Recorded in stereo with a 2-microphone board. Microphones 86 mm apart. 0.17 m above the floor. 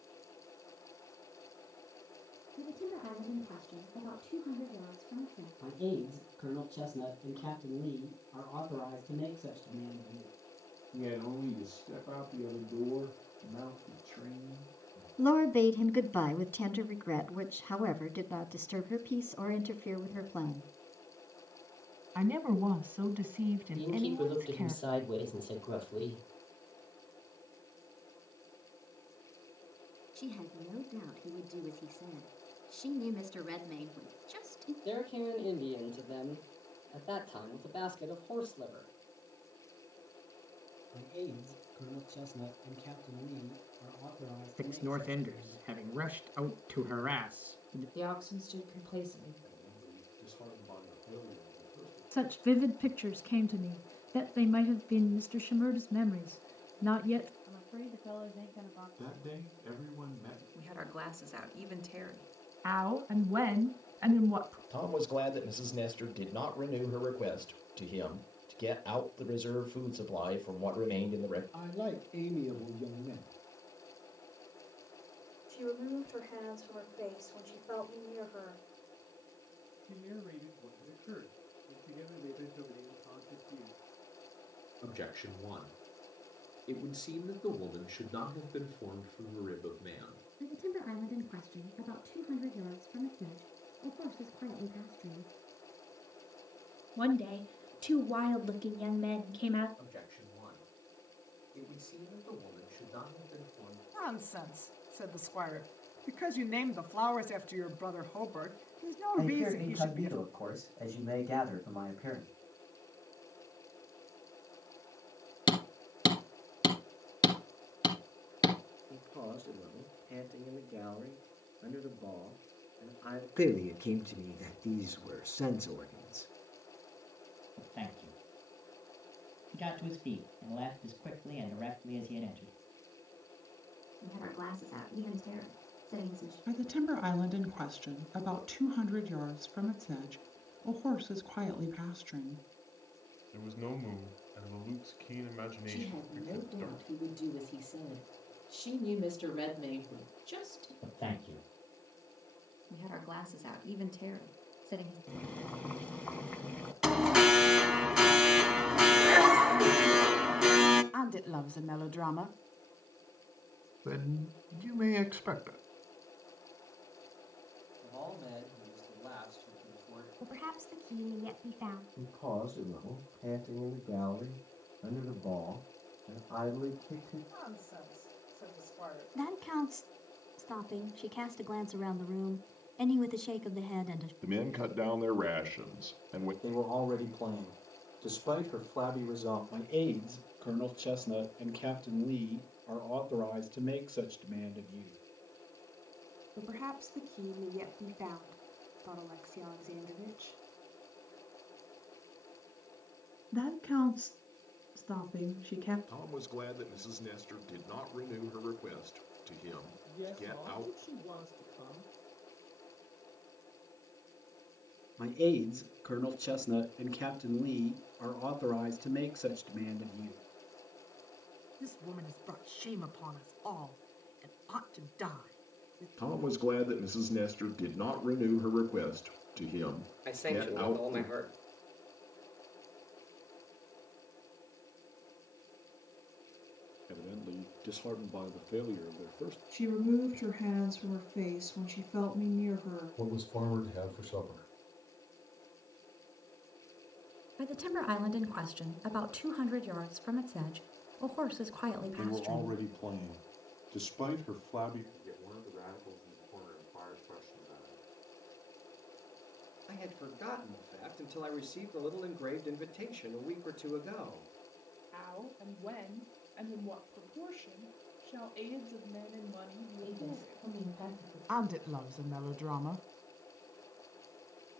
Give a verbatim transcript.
With a timber island in question, about two hundred yards from the camp. My aides, Colonel Chestnut and Captain Lee, are authorized to make such demand of you. He had only to step out the other door, mount the train. Laura bade him goodbye with tender regret, which, however, did not disturb her peace or interfere with her plan. I never was so deceived in anyone's character. The innkeeper looked at him sideways and said gruffly, she had no doubt he would do as he said. She knew Mister Redmayne would just... There came an Indian to them, at that time, with a basket of horse liver. My aides, Colonel Chestnut and Captain Lee, are authorized to make Six North Enders, having rushed out to harass. The oxen stood complacently, evidently disheartened by the failure of the first. Such vivid pictures came to me, that they might have been Mister Shimerda's memories. Not yet. I'm afraid the fellows ain't gonna box. That day, everyone met. We had our glasses out, even Terry. How and when and in what? Tom was glad that Missus Nestor did not renew her request to him to get out the reserve food supply from what remained in the wreck. I like amiable young men. She removed her hands from her face when she felt me near her. She narrated what had occurred, and together they bent over the unconscious youth. Objection one. It would seem that the woman should not have been formed from the rib of man. At the timber island in question, about two hundred yards from its edge, a horse was quietly pasturing. One day, two wild-looking young men came out. Objection one. It would seem that the woman should not have been formed... Nonsense, said the squire. Because you named the flowers after your brother Hobart, there's no I reason he should be... of course, as you may gather from my appearance. He paused a little, panting in the gallery, under the ball, and I... Clearly it came to me that these were sense organs. Thank you. He got to his feet and left as quickly and directly as he had entered. We had our glasses out, even Terry, setting his mission. At the timber island in question, about two hundred yards from its edge, a horse was quietly pasturing. There was no moon, and Lelouch's keen imagination... She had no doubt dark. He would do as he said. She knew Mister Redmayne would just... But thank you. We had our glasses out, even Terry, setting his... And it loves a melodrama. Then you may expect it. Of all men, he was the last who could afford... Well, perhaps the key may yet be found. He paused a little, panting in the gallery, under the ball, and idly kicked his... Nonsense, said the squire. That counts. Stopping, she cast a glance around the room, ending with a shake of the head and a... The men cut down their rations, and with... They were already playing. Despite her flabby resolve, my aides, Colonel Chestnut and Captain Lee, are authorized to make such demand of you. But perhaps the key may yet be found, thought Alexei Alexandrovich. That counts. Stopping, she kept... Tom was glad that Missus Nestor did not renew her request to him yes, to get Mom, out. She wants to come. My aides, Colonel Chestnut and Captain Lee, are authorized to make such demand of you. This woman has brought shame upon us all, and ought to die. Tom was glad that Missus Nestor did not renew her request to him. I sanction with all my heart. Evidently disheartened by the failure of their first... She removed her hands from her face when she felt me near her. What was Farmer to have for supper? By the timber island in question, about two hundred yards from its edge, a horse is quietly pasturing. They were already playing. Despite her flabby... Yet one of the radicals in the corner inquires questions at her. I had forgotten the fact until I received the little engraved invitation a week or two ago. How and when and in what proportion shall aids of men and money be afforded? And it loves a melodrama.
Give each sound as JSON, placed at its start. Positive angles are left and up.
{"t": 2.6, "sound": "a woman speaking", "side_deg": 60, "distance_m": 2.5}
{"t": 5.6, "sound": "a man speaking", "side_deg": 25, "distance_m": 5.5}
{"t": 10.9, "sound": "a man speaking", "side_deg": 50, "distance_m": 5.5}
{"t": 15.2, "sound": "a woman speaking", "side_deg": 25, "distance_m": 1.1}
{"t": 22.1, "sound": "a woman speaking", "side_deg": -25, "distance_m": 1.1}
{"t": 23.8, "sound": "a woman speaking", "side_deg": 75, "distance_m": 5.0}
{"t": 30.1, "sound": "a woman speaking", "side_deg": 5, "distance_m": 1.7}
{"t": 34.9, "sound": "a man speaking", "side_deg": 70, "distance_m": 4.0}
{"t": 40.9, "sound": "a man speaking", "side_deg": 40, "distance_m": 3.5}
{"t": 44.6, "sound": "a man speaking", "side_deg": -20, "distance_m": 1.4}
{"t": 48.0, "sound": "a woman speaking", "side_deg": 50, "distance_m": 6.0}
{"t": 49.4, "sound": "a man speaking", "side_deg": 80, "distance_m": 7.5}
{"t": 52.1, "sound": "a woman speaking", "side_deg": 25, "distance_m": 1.7}
{"t": 57.5, "sound": "a woman speaking", "side_deg": 60, "distance_m": 9.0}
{"t": 59.0, "sound": "a man speaking", "side_deg": 25, "distance_m": 5.0}
{"t": 60.5, "sound": "a woman speaking", "side_deg": 0, "distance_m": 1.9}
{"t": 62.6, "sound": "a woman speaking", "side_deg": -25, "distance_m": 1.1}
{"t": 64.7, "sound": "a man speaking", "side_deg": 55, "distance_m": 3.0}
{"t": 71.5, "sound": "a man speaking", "side_deg": 30, "distance_m": 3.0}
{"t": 75.5, "sound": "a woman speaking", "side_deg": 40, "distance_m": 9.0}
{"t": 79.9, "sound": "a man speaking", "side_deg": 55, "distance_m": 9.5}
{"t": 84.8, "sound": "a man speaking", "side_deg": 55, "distance_m": 2.5}
{"t": 90.4, "sound": "a woman speaking", "side_deg": 30, "distance_m": 2.5}
{"t": 97.0, "sound": "a woman speaking", "side_deg": 60, "distance_m": 2.0}
{"t": 99.8, "sound": "a man speaking", "side_deg": 80, "distance_m": 7.5}
{"t": 103.9, "sound": "a woman speaking", "side_deg": 25, "distance_m": 1.1}
{"t": 109.2, "sound": "a man speaking", "side_deg": 35, "distance_m": 9.0}
{"t": 115.5, "sound": "hammering", "side_deg": 60, "distance_m": 1.7}
{"t": 118.9, "sound": "a man speaking", "side_deg": 30, "distance_m": 2.5}
{"t": 123.4, "sound": "a man speaking", "side_deg": 35, "distance_m": 1.8}
{"t": 127.6, "sound": "a man speaking", "side_deg": 15, "distance_m": 3.0}
{"t": 134.0, "sound": "a woman speaking", "side_deg": 55, "distance_m": 6.0}
{"t": 136.5, "sound": "a woman speaking", "side_deg": 5, "distance_m": 2.5}
{"t": 143.3, "sound": "a man speaking", "side_deg": 45, "distance_m": 2.5}
{"t": 145.7, "sound": "a woman speaking", "side_deg": 70, "distance_m": 3.5}
{"t": 150.8, "sound": "a man speaking", "side_deg": 70, "distance_m": 4.5}
{"t": 152.7, "sound": "a woman speaking", "side_deg": 50, "distance_m": 3.0}
{"t": 155.1, "sound": "boiling", "side_deg": 20, "distance_m": 0.9}
{"t": 156.8, "sound": "an alarm", "side_deg": -10, "distance_m": 0.7}
{"t": 160.9, "sound": "a woman speaking", "side_deg": 15, "distance_m": 1.0}
{"t": 163.8, "sound": "a man speaking", "side_deg": -20, "distance_m": 1.1}
{"t": 167.8, "sound": "a man speaking", "side_deg": 45, "distance_m": 6.0}
{"t": 170.2, "sound": "a woman speaking", "side_deg": -25, "distance_m": 1.1}
{"t": 172.0, "sound": "a man speaking", "side_deg": 25, "distance_m": 7.5}
{"t": 177.3, "sound": "a woman speaking", "side_deg": 80, "distance_m": 8.5}
{"t": 179.2, "sound": "a woman speaking", "side_deg": 5, "distance_m": 1.0}
{"t": 184.2, "sound": "a man speaking", "side_deg": -15, "distance_m": 1.1}
{"t": 186.4, "sound": "a man speaking", "side_deg": 50, "distance_m": 4.5}
{"t": 189.5, "sound": "a man speaking", "side_deg": 50, "distance_m": 3.5}
{"t": 196.4, "sound": "a woman speaking", "side_deg": -30, "distance_m": 1.2}
{"t": 203.3, "sound": "a woman speaking", "side_deg": 20, "distance_m": 1.9}
{"t": 205.9, "sound": "a man speaking", "side_deg": 40, "distance_m": 1.7}
{"t": 209.8, "sound": "a woman speaking", "side_deg": 45, "distance_m": 4.0}
{"t": 215.0, "sound": "a man speaking", "side_deg": 45, "distance_m": 2.5}
{"t": 221.6, "sound": "a woman speaking", "side_deg": 15, "distance_m": 1.1}
{"t": 226.0, "sound": "a man speaking", "side_deg": 40, "distance_m": 2.0}
{"t": 230.1, "sound": "a man speaking", "side_deg": 25, "distance_m": 3.0}
{"t": 236.9, "sound": "a man speaking", "side_deg": 60, "distance_m": 2.5}
{"t": 239.5, "sound": "a woman speaking", "side_deg": 45, "distance_m": 3.0}
{"t": 243.0, "sound": "a man speaking", "side_deg": 65, "distance_m": 6.0}
{"t": 247.4, "sound": "a woman speaking", "side_deg": -15, "distance_m": 1.6}
{"t": 252.0, "sound": "a man speaking", "side_deg": 70, "distance_m": 3.0}
{"t": 254.9, "sound": "a man speaking", "side_deg": 80, "distance_m": 8.0}
{"t": 259.7, "sound": "a man speaking", "side_deg": 60, "distance_m": 3.0}
{"t": 264.9, "sound": "a woman speaking", "side_deg": 35, "distance_m": 3.0}
{"t": 269.8, "sound": "a woman speaking", "side_deg": 30, "distance_m": 5.0}
{"t": 271.3, "sound": "a woman speaking", "side_deg": -15, "distance_m": 1.0}